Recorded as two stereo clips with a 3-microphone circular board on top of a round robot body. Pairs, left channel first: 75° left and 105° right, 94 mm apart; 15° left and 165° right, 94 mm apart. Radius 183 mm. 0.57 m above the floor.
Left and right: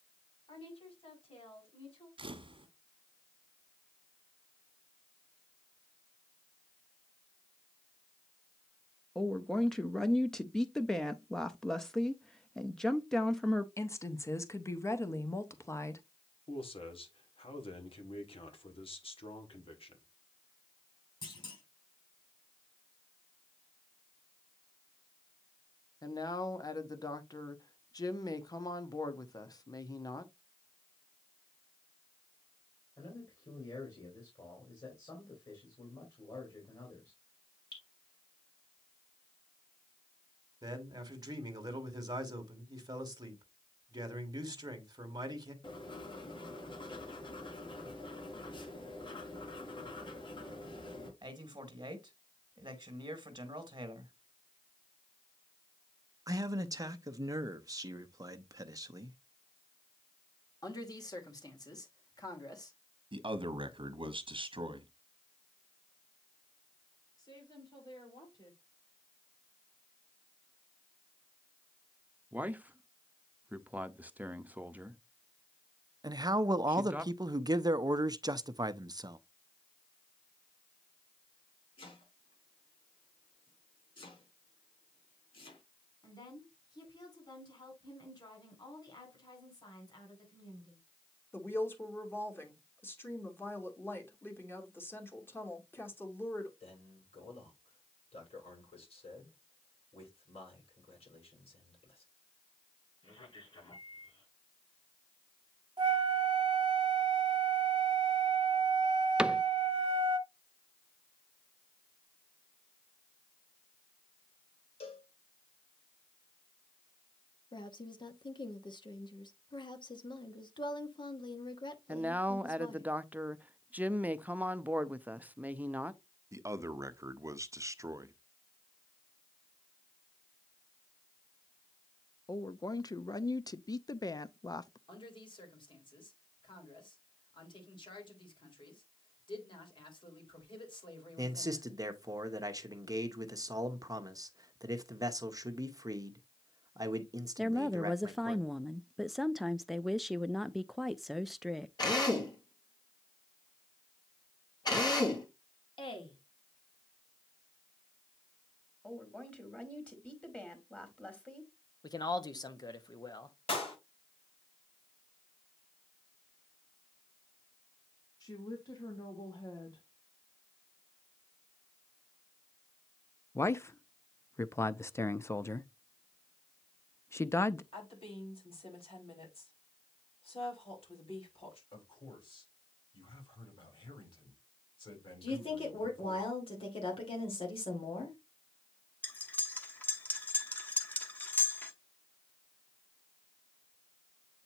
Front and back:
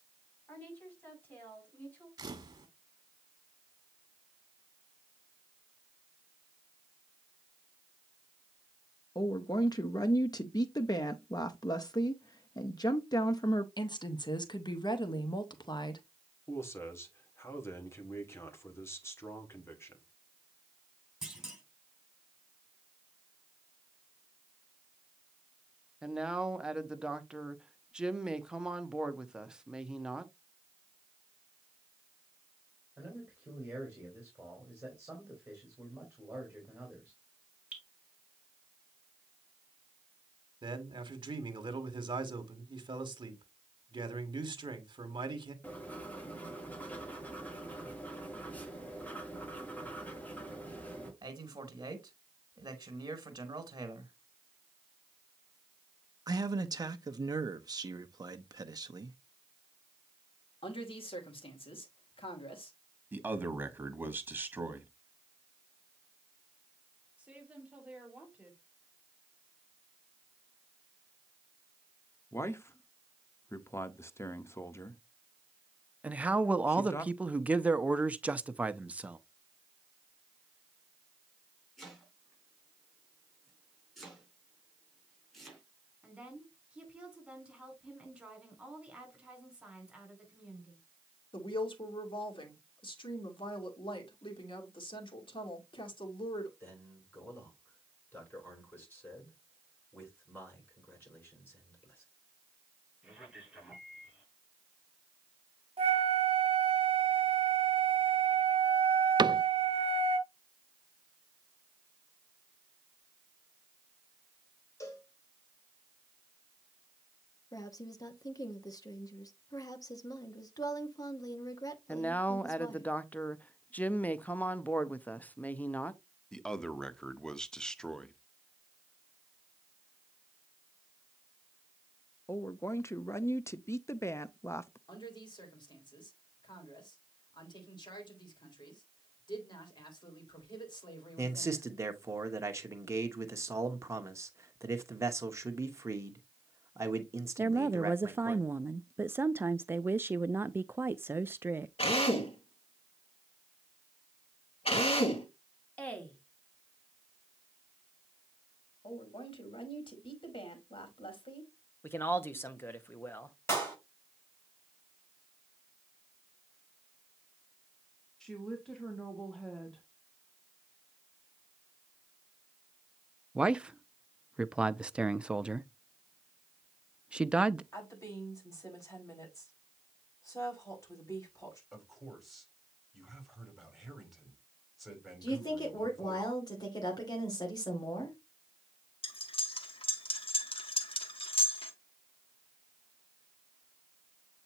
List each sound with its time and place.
0.5 s a woman speaking: 85° left, 5.5 m
2.2 s a camera shutter: 125° right, 1.5 m
9.2 s a woman speaking: 10° right, 0.8 m
13.8 s a woman speaking: 25° left, 1.2 m
16.5 s a man speaking: 75° left, 1.9 m
21.2 s a clunk: 115° left, 5 m
26.0 s a man speaking: 115° left, 1.1 m
33.0 s a man speaking: 120° left, 3 m
37.7 s dripping: 120° left, 2 m
40.6 s a man speaking: 145° right, 1.5 m
45.6 s writing: 85° left, 2.5 m
51.2 s a man speaking: 140° right, 1.7 m
56.3 s a man speaking: 140° right, 0.9 m
60.6 s a man speaking: 30° left, 2.5 m
63.1 s a man speaking: 100° right, 1.2 m
67.2 s a woman speaking: 120° left, 4.5 m
72.3 s a man speaking: 35° right, 1.0 m
76.0 s a man speaking: 95° right, 0.7 m
81.8 s chopping: 105° left, 4.5 m
86.0 s a woman speaking: 115° left, 4 m
91.3 s a woman speaking: 10° left, 2.5 m
96.6 s a man speaking: 85° left, 7 m
103.0 s a man speaking: 110° left, 6.5 m
105.8 s a flute: 145° right, 1.0 m
109.2 s a cupboard door: 175° left, 0.6 m
114.8 s a cowbell: 75° left, 1.9 m
117.5 s a woman speaking: 55° left, 1.6 m
121.9 s a man speaking: 45° right, 0.7 m
126.3 s a man speaking: 65° right, 0.9 m
132.3 s a woman speaking: 60° left, 0.8 m
134.9 s a man speaking: 50° left, 3.5 m
141.2 s a man speaking: 125° right, 1.2 m
147.4 s a woman speaking: 165° left, 0.6 m
151.8 s a drill: 30° left, 2.5 m
155.8 s a woman speaking: 85° left, 2.5 m
158.8 s a woman speaking: straight ahead, 2.5 m
161.8 s a man speaking: 70° left, 1.3 m
163.5 s a clap: 80° left, 4.5 m
168.2 s a woman speaking: 100° left, 1.7 m
173.3 s a man speaking: 120° left, 0.7 m
177.7 s a woman speaking: 70° left, 4 m
181.7 s a man speaking: 110° left, 4 m
185.2 s a woman speaking: 60° left, 2 m
189.0 s cutlery clinking: 5° left, 1.4 m